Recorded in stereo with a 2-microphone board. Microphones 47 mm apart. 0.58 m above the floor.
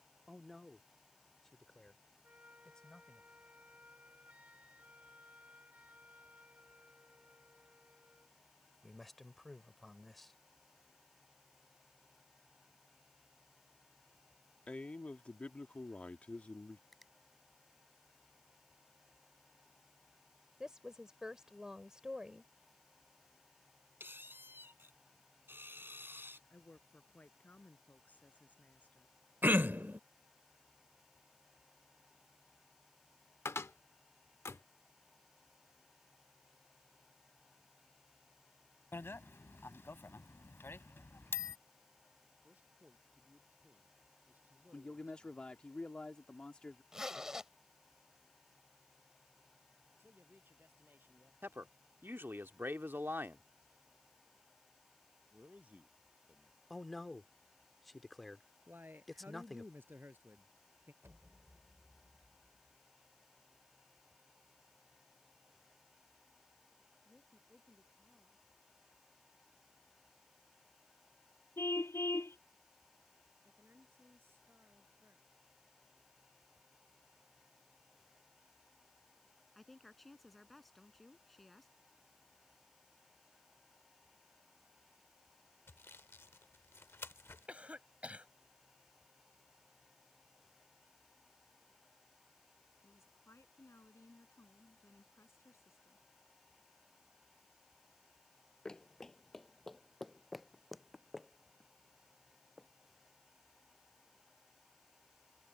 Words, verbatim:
Oh no, she declared. It's nothing. We must improve upon this. Aim of the biblical writers and... This was his first long story. I work for quite common folks, says his master. Wanna do it? Um, go for it, man. Ready? When Gilgamesh revived, he realized that the monsters... Until you reach your destination, yeah? Pepper, usually as brave as a lion. Where is he? Oh no, she declared. Why, it's how nothing do you do, Mister Hurstwood? I think our chances are best, don't you? She asked. There was a quiet finality in her tone that impressed her sister.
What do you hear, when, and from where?
0.3 s a man speaking: 10° right (ahead or behind); by 3.2 s 15° left (ahead or behind)
2.2 s a flute: 35° right (ahead or behind)
8.8 s a man speaking: 5° left (ahead or behind)
14.7 s a man speaking: 30° left (ahead or behind)
16.9 s a finger snap: 5° left (ahead or behind)
20.6 s a woman speaking: 15° right (ahead or behind)
24.0 s a squeak: 55° right (ahead or behind)
26.5 s a woman speaking: 40° left (ahead or behind)
29.4 s throat clearing: 50° right (ahead or behind)
33.5 s a cupboard door: 75° left (ahead or behind)
38.9 s a bicycle bell: 60° left (ahead or behind)
42.4 s a man speaking: 40° right (ahead or behind)
44.7 s a man speaking: 25° left (ahead or behind)
46.9 s a zipper: 10° right (ahead or behind)
49.9 s a man speaking: 50° right (ahead or behind)
51.4 s a man speaking: 55° right (ahead or behind)
55.3 s a man speaking: 35° right (ahead or behind)
56.7 s a man speaking: centre (ahead or behind)
58.7 s a man speaking: 50° right (ahead or behind)
61.0 s an explosion: 65° right (ahead or behind)
67.0 s a woman speaking: 10° left (ahead or behind)
71.6 s a car horn: 70° left (ahead or behind)
73.5 s a woman speaking: 60° right (ahead or behind)
79.5 s a woman speaking: centre (ahead or behind)
85.7 s sawing: 60° left (ahead or behind)
87.5 s a cough: 30° right (ahead or behind)
92.8 s a woman speaking: 75° left (ahead or behind)
98.7 s running footsteps: 15° left (ahead or behind); by 102.7 s 5° right (ahead or behind)